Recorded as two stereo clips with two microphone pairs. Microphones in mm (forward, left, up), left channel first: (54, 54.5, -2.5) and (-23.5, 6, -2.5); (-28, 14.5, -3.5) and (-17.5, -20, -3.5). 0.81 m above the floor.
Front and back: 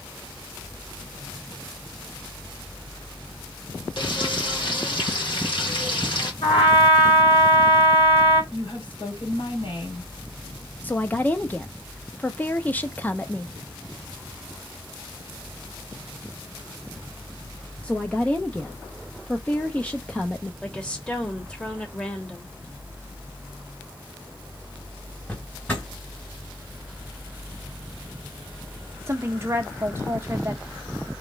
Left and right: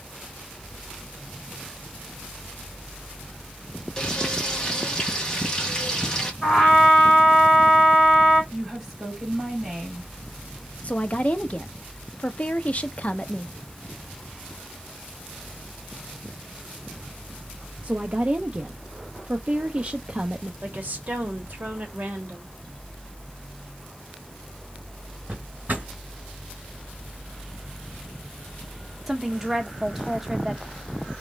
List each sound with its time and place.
4.0 s frying: 45° left, 1.4 m
6.4 s a trumpet: 15° left, 2.5 m
8.5 s a woman speaking: 20° left, 3 m
10.8 s a woman speaking: 95° left, 0.6 m
17.8 s a woman speaking: 35° right, 0.5 m
20.6 s a woman speaking: 45° right, 1.3 m
25.3 s a drawer: 40° right, 2 m
29.1 s a woman speaking: 140° right, 0.8 m